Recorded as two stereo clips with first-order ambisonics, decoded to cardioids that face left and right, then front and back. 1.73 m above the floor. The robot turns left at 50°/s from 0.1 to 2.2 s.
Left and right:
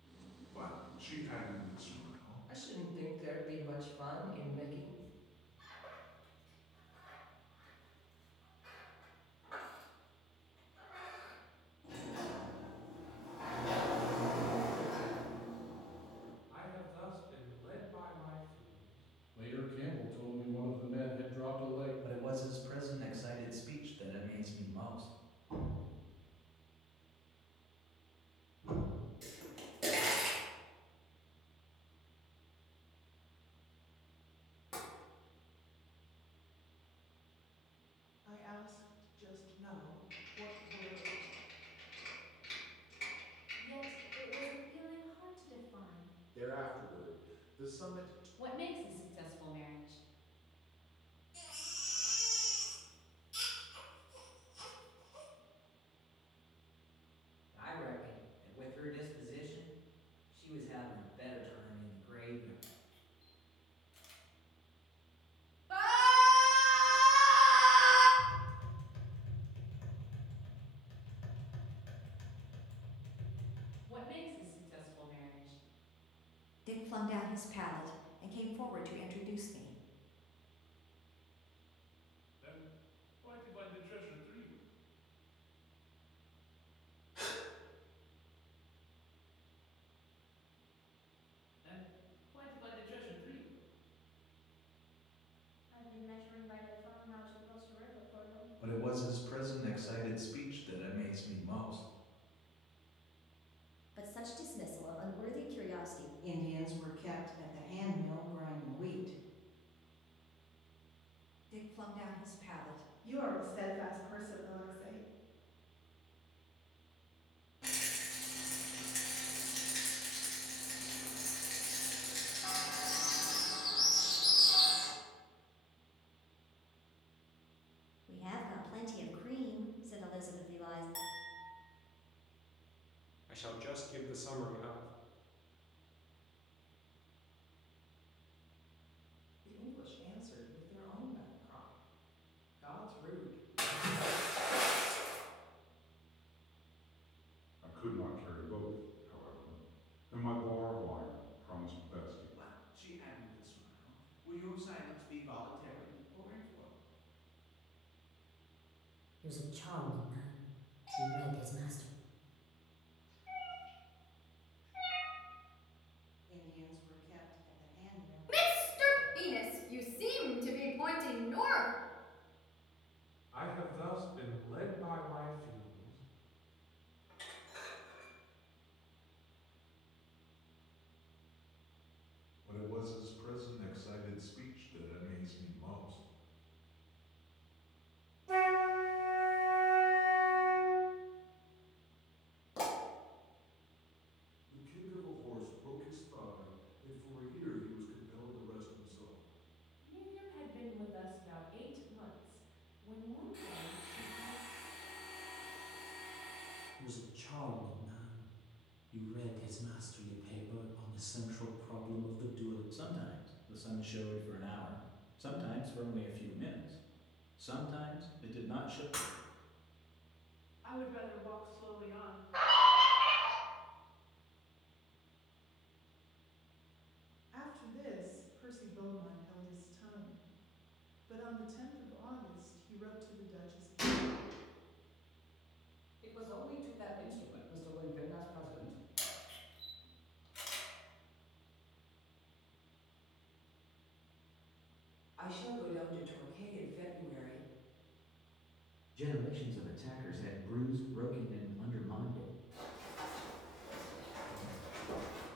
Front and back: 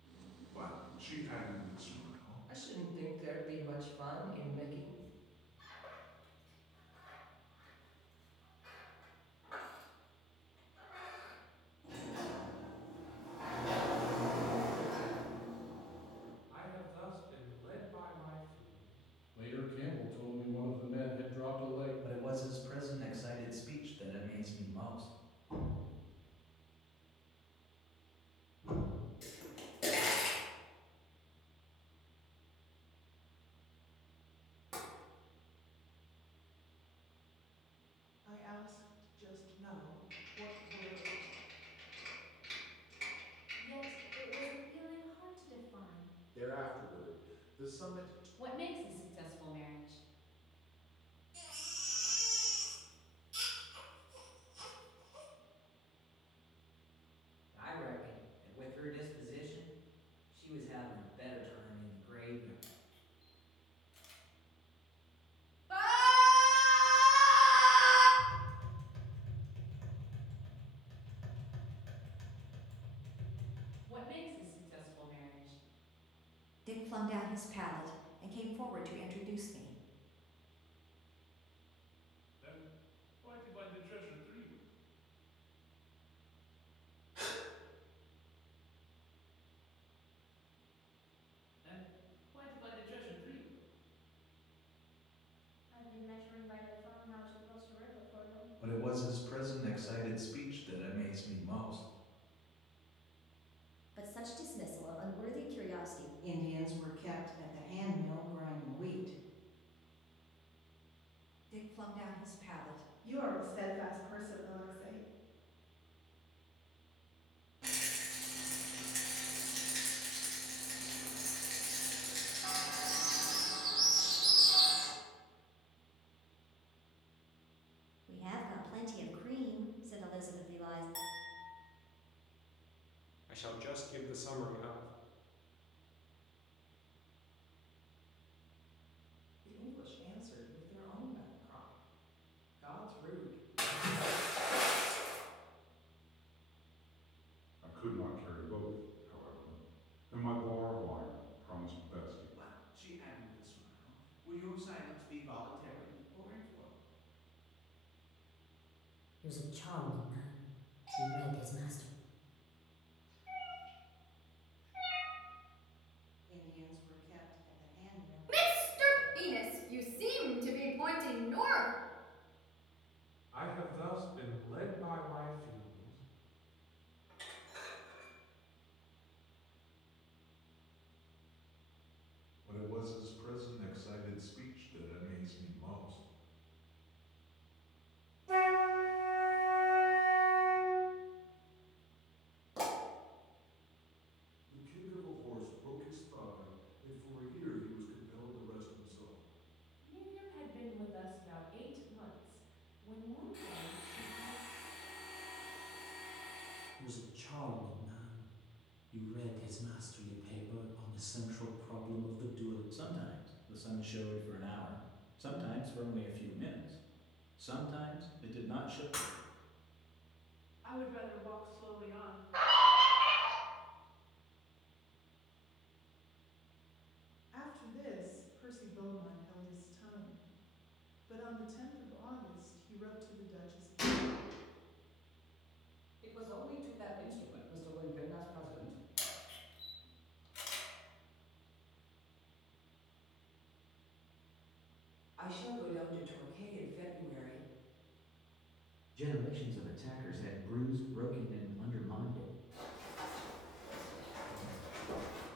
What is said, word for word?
Well, she hadn't this one at all. I shouldn't think there'd be much fun in making Later, Campbell told me one of the men had dropped a leg. But it was his present excited speech that amazed me most. I asked just now what were... Yet it was appealing hard to define. Thereafterward, the summit... What makes a successful marriage? I reckon that with her disposition, she was having a better time in the graveyard. What makes a successful marriage? Dick flung down his palette and came forward to introduce me. Then why divide the treasure three? Then why divide the treasure three? I've been measuring by the farmhouse across the river for them. But it was his present excited speech that amazed me most. But such dismissal of unworthy curiosity. Indians were kept at the hand mill grinding wheat. Dick flung down his palette. You are a steadfast person, Alexei. We have got plenty of cream, said Elizabeth Eliza. I shall just give the summary of. The English answered with their own battle cry. God's rude. I could not carry both, however, and my bar of wire promised best. Well, she hadn't this one. Will your silence be voluntary or informal? He was a charming man. He read his master. Indians were kept at the hand mill. Mister Enos, you seem to be pointing north. I have thus been led by my feelings. But it was his present excited speech that amazed me most. He was a charming man. He read his masterly paper on the central problem of the duel. Sometimes the sun showed for an hour, sometimes for only a few minutes. Sometimes it did not show. I would rather walk slowly on. After this, Percy Beaumont held his tongue. But on the tenth of August, he wrote to the Duchess. It was only to that instrument, Mister Lincoln, as president. I shall go down to Torquay in February. Generations of attackers had bruised, broken, and undermined it.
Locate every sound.
0.5 s a man speaking: 175° right, 1.5 m; by 2.4 s 100° left, 1.5 m
2.5 s a woman speaking: 170° left, 0.9 m
5.0 s a squeak: 145° left, 1.7 m
11.8 s a sliding door: 125° left, 0.7 m
16.5 s a man speaking: 165° left, 1.2 m
19.4 s a man speaking: 20° left, 0.8 m
22.0 s a man speaking: 105° right, 0.8 m
25.5 s a thud: 105° right, 1.8 m
29.2 s a pop: 20° right, 1.0 m
34.7 s tapping: 135° left, 1.0 m
38.2 s a woman speaking: 140° left, 1.6 m
40.1 s typing on a keyboard: 115° left, 1.9 m
43.6 s a woman speaking: 145° left, 1.4 m
46.4 s a man speaking: 135° right, 0.8 m
48.4 s a woman speaking: 70° left, 0.7 m
51.3 s a baby crying: 145° left, 1.7 m
57.5 s a man speaking: 150° left, 2.0 m
62.6 s a camera shutter: 55° left, 0.5 m
65.7 s a shout: 135° right, 0.7 m
68.2 s tapping: 105° left, 0.7 m
73.9 s a woman speaking: 160° left, 1.4 m
76.7 s a woman speaking: 105° left, 0.6 m
82.4 s a man speaking: 80° left, 1.3 m
87.2 s a gasp: 155° left, 1.5 m
91.6 s a man speaking: 120° left, 1.4 m
95.7 s a woman speaking: 75° left, 0.8 m
98.6 s a man speaking: 80° left, 0.9 m
104.0 s a woman speaking: 75° left, 0.5 m
106.2 s a woman speaking: 155° left, 1.5 m
111.5 s a woman speaking: 110° left, 1.9 m
113.0 s a woman speaking: 145° left, 1.1 m
117.6 s a rattle: 155° left, 0.7 m
122.4 s a bird: 150° left, 0.6 m
128.1 s a woman speaking: 150° left, 0.6 m
130.9 s a clink: 85° left, 0.8 m
133.3 s a man speaking: 15° left, 0.5 m
139.4 s a woman speaking: 150° left, 1.2 m
143.6 s a splash: 60° left, 1.1 m
147.6 s a man speaking: 140° left, 1.7 m
152.4 s a man speaking: 105° left, 1.1 m
159.2 s a woman speaking: 40° right, 0.5 m
160.9 s a cat meowing: 110° left, 1.4 m
166.3 s a woman speaking: 155° left, 1.0 m
168.3 s a shout: 145° left, 0.5 m
173.3 s a man speaking: 145° left, 1.4 m
177.1 s dishes clattering: 125° left, 1.6 m
182.4 s a man speaking: 145° left, 1.8 m
188.3 s a flute: 140° right, 0.8 m
192.6 s a pop: 105° left, 0.9 m
194.5 s a man speaking: 165° left, 1.2 m
199.8 s a woman speaking: 115° left, 1.7 m
203.3 s a blender: 50° left, 1.0 m
206.8 s a woman speaking: 100° left, 0.7 m
212.7 s a man speaking: 155° left, 0.6 m
218.9 s breaking glass: 60° left, 1.5 m
220.6 s a woman speaking: 120° left, 1.9 m
222.3 s a scream: 175° right, 0.9 m
227.3 s a woman speaking: 45° right, 0.5 m
233.8 s a gunshot: 35° left, 0.7 m
236.0 s a man speaking: 115° left, 2.0 m
239.0 s a camera shutter: 30° left, 0.7 m
245.2 s a woman speaking: 145° left, 1.9 m
249.0 s a man speaking: 120° left, 1.0 m
252.5 s running footsteps: 175° right, 1.8 m; by 255.3 s 50° left, 1.9 m